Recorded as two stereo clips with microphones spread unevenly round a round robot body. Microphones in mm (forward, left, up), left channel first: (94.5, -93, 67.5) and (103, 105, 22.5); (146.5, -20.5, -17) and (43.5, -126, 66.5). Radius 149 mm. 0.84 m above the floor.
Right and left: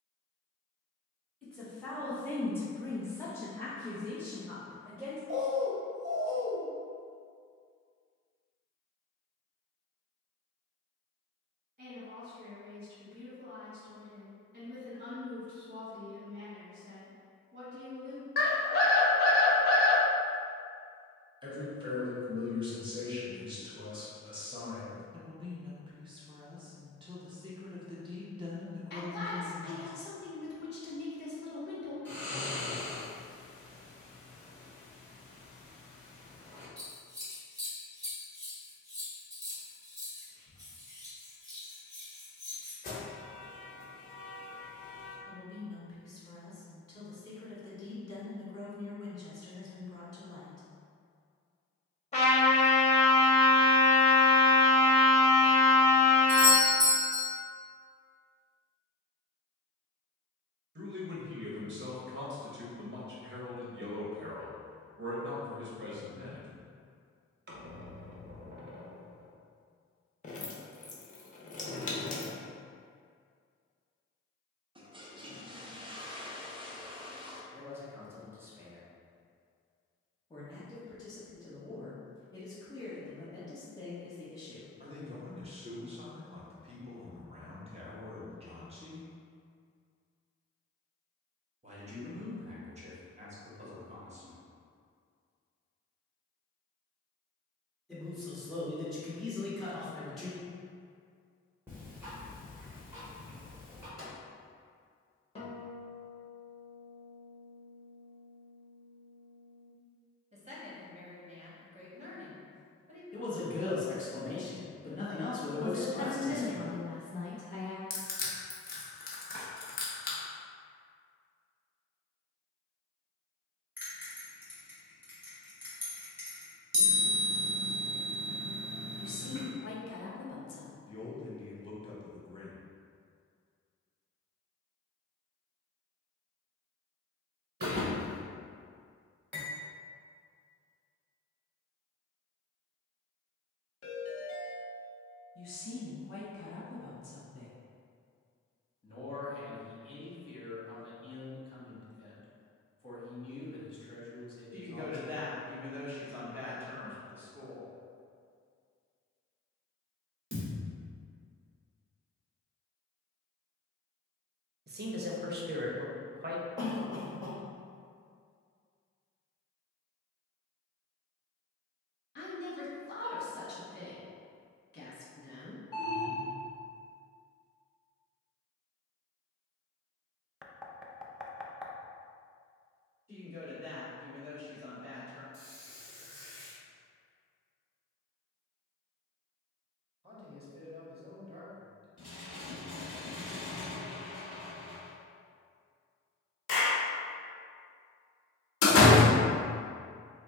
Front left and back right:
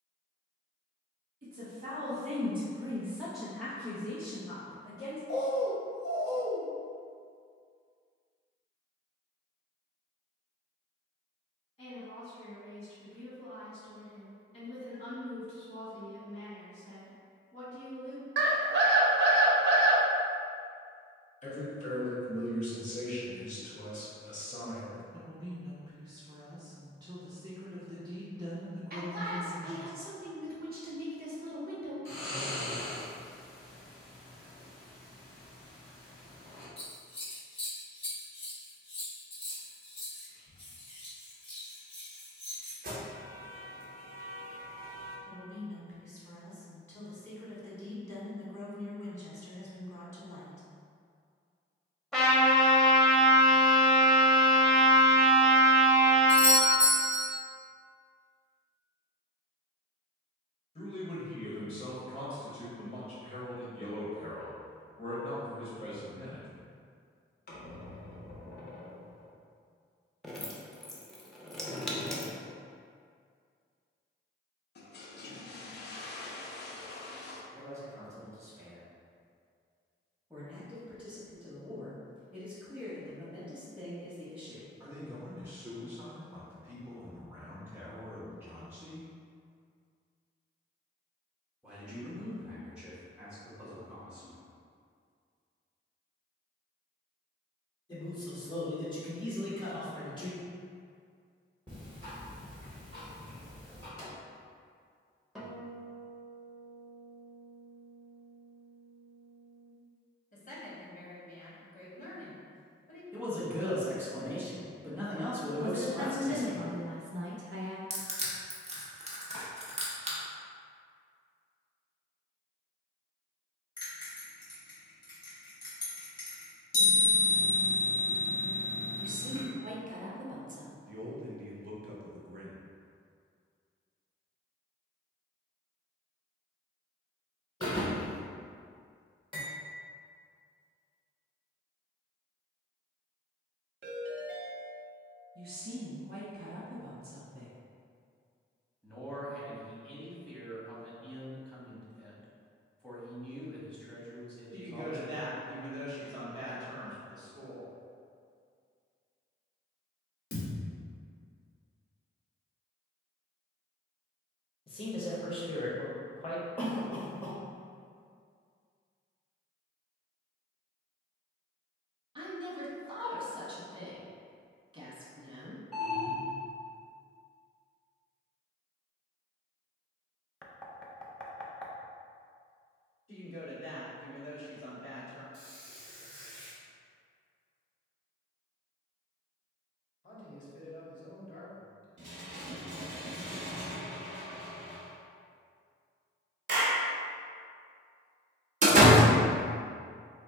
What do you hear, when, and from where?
1.4 s a woman speaking: 170° left, 0.8 m; by 5.2 s 5° right, 1.5 m
5.3 s a bird: 30° left, 0.9 m
11.8 s a woman speaking: 50° left, 1.3 m
18.4 s a scream: 125° right, 0.6 m
21.4 s a man speaking: 25° left, 1.6 m
25.1 s a woman speaking: 135° left, 0.5 m
28.9 s a man speaking: 100° right, 1.1 m
32.0 s snoring: 10° right, 2.0 m
36.8 s scissors: 20° left, 1.4 m
42.8 s an alarm: 110° right, 1.1 m
45.3 s a woman speaking: 20° right, 1.9 m
52.1 s a trumpet: 30° right, 1.2 m
56.3 s a doorbell: 5° right, 1.6 m
60.8 s a man speaking: 75° left, 0.7 m
67.5 s a squeak: 50° left, 0.7 m
70.2 s dripping: 35° right, 0.9 m
74.8 s a toilet flushing: 15° left, 0.6 m
77.5 s a man speaking: 105° left, 0.7 m
80.3 s a man speaking: 15° right, 1.1 m
84.8 s a man speaking: 125° left, 0.7 m
91.6 s a man speaking: 115° left, 0.8 m
97.9 s a man speaking: straight ahead, 2.0 m
101.7 s ticking: 140° left, 0.9 m
104.0 s a microwave: 20° right, 1.9 m
105.3 s a guitar: 25° right, 1.4 m
110.3 s a woman speaking: 35° left, 1.3 m
113.1 s a man speaking: 40° right, 1.4 m
115.6 s a woman speaking: 150° right, 0.5 m
117.9 s crushing: 65° right, 1.0 m
119.3 s a drawer: 145° right, 0.8 m
123.8 s a bell: 15° left, 1.6 m
126.7 s a chime: 110° left, 0.6 m
129.0 s a woman speaking: 85° right, 0.8 m
130.9 s a man speaking: 155° right, 0.5 m
137.6 s a thud: 140° left, 0.9 m
139.3 s cutlery clinking: 10° right, 1.7 m
143.8 s a ringtone: 125° right, 0.8 m
145.3 s a woman speaking: 115° right, 1.3 m
148.8 s a man speaking: 25° right, 1.5 m
154.5 s a woman speaking: 125° left, 0.7 m
160.3 s a thud: 25° left, 1.3 m
164.7 s a man speaking: 70° left, 0.7 m
166.6 s a cough: 15° right, 1.6 m
172.2 s a woman speaking: 55° right, 1.3 m
175.7 s an alarm: 15° right, 1.6 m
180.4 s knocking: 20° left, 0.5 m
183.1 s a woman speaking: 10° left, 1.9 m
185.3 s a squeak: 150° left, 0.8 m
190.0 s a man speaking: 30° left, 1.5 m
192.0 s dishes clattering: 170° left, 0.7 m
196.5 s a clap: 120° right, 0.8 m
198.6 s a door slam: 90° right, 0.8 m